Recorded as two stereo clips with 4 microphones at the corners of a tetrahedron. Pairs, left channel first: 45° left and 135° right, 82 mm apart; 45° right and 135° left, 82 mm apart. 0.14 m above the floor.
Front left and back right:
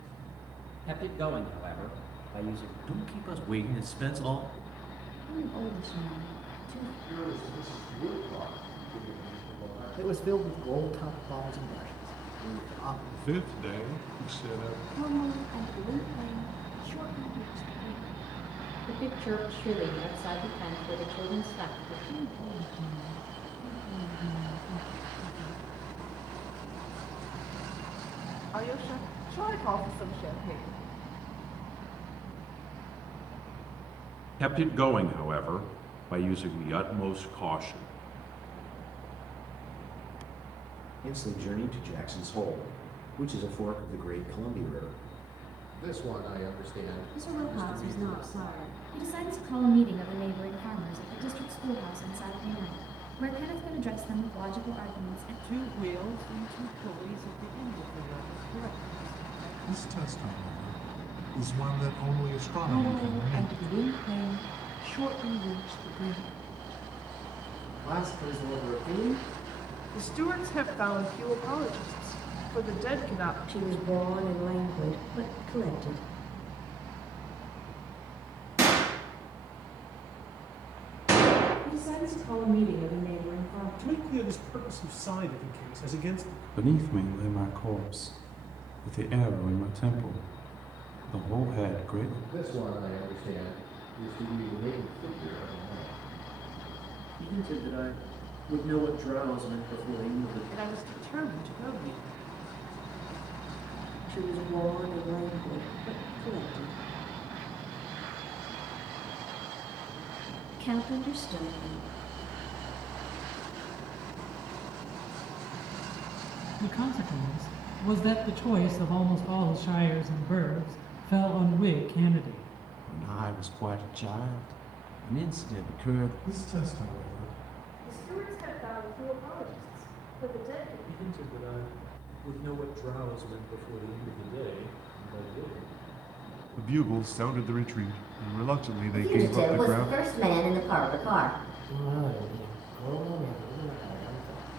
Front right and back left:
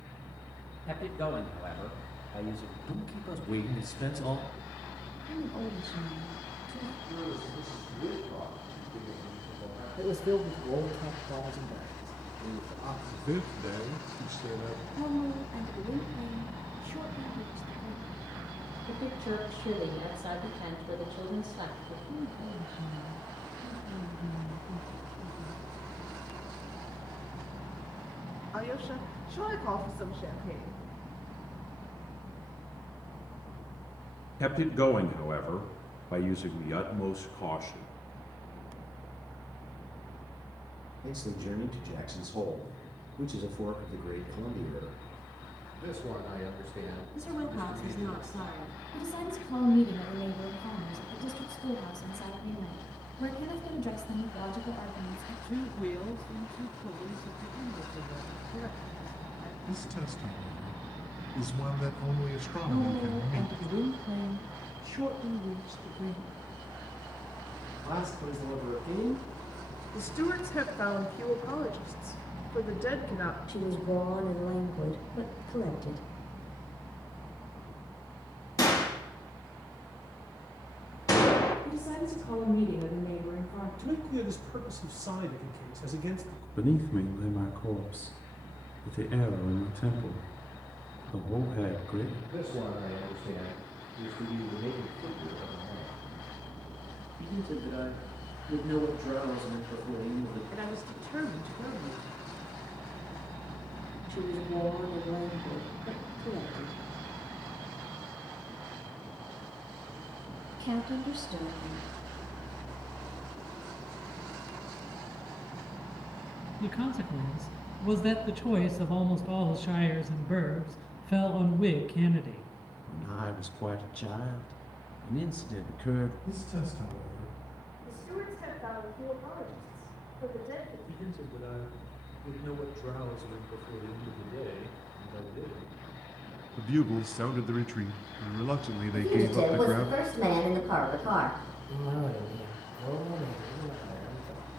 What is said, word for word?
Kept it going, however, by using... Don't keep us waiting, it's Spence all... I'm old, Sean. It was filled with roll-top balls and brushes. On the fifth day, he set up... Formal and blue-plain, shortly reached the gate. The pig chirped shrilly outside the tent where the children slept for two days. Alyosha, try call for some champagne. Kept it going, however, by using the utmost caution. Hence they journeyed to Jackson's Hole, which is a fork of the Great Columbia River. This one I understand. Mister Wilcox was not sorry. He decided to call a meeting of the neighboring farmers at the district schoolhouse on Saturday night, where Kenneth could address them with logical arguments and two wheels and two pulleys at the end of the road. This testimony is one that only astronomy can make. And the blue plane shortly reached the green. Last was the order of opinion. The Stewarts have found few apologists, for the dead cannot... She was drawn and languid, but collected. He decided to call a meeting of the neighboring farm. To make clear this purposive side of the case as against... The... Beneath me lay my corpse, with the arrow in my temple, the whole head gritted. This one, I understand, is to be the main figure of the man. He hinted that I would know what drowse meant before he knew it. But I was determined to go with him. She was worn and languid, but collected. Count understood him. The consequence was that the choice of almost all shires and burghs fell on Whig candidate. When I was quite a child, an incident occurred. This test, however. The Stewarts have found few apologists, but the dead... He hinted that I would know what drowse meant before the end of the day, and I did. The bugles sounded the retreat, and reluctantly they the gave up the was ground. Was the first man in the car of the car.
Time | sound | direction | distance
0.9 | a man speaking | 110° right | 4 m
2.9 | a man speaking | 50° right | 2.0 m
5.3 | a woman speaking | 80° right | 3 m
7.1 | a man speaking | straight behind | 5.5 m
10.0 | a man speaking | 145° left | 2 m
13.1 | a man speaking | 140° left | 1.4 m
14.9 | a woman speaking | 170° right | 2 m
18.9 | a woman speaking | 160° left | 4.5 m
22.1 | a woman speaking | 135° left | 4 m
28.5 | a woman speaking | 25° left | 1.4 m
34.4 | a man speaking | 60° right | 1.5 m
41.0 | a man speaking | 160° left | 5 m
45.8 | a man speaking | 165° right | 5 m
47.1 | a woman speaking | 100° right | 7 m
48.9 | a woman speaking | 60° right | 2.5 m
55.4 | a man speaking | 105° right | 1.2 m
59.7 | a man speaking | 125° right | 1.3 m
62.7 | a woman speaking | 140° left | 2 m
67.8 | a man speaking | 175° right | 8.5 m
69.9 | a woman speaking | 20° right | 1.4 m
73.5 | a woman speaking | 60° right | 2.5 m
78.6 | a gunshot | 85° right | 2.5 m
81.7 | a woman speaking | 85° right | 3 m
83.8 | a man speaking | 170° left | 3 m
86.6 | a man speaking | 50° right | 1.7 m
92.3 | a man speaking | 160° right | 5.5 m
97.2 | a man speaking | 170° right | 9 m
100.5 | a woman speaking | 175° left | 1.9 m
104.1 | a woman speaking | 80° right | 3 m
110.5 | a woman speaking | 135° left | 2 m
116.6 | a man speaking | 40° left | 2.5 m
122.9 | a woman speaking | 95° right | 1.6 m
126.2 | a man speaking | 160° right | 5 m
127.8 | a woman speaking | 160° right | 9 m
130.9 | a man speaking | 95° right | 4 m
136.6 | a man speaking | 150° right | 1.0 m
138.9 | a woman speaking | straight behind | 5 m
141.7 | a cough | 135° right | 5.5 m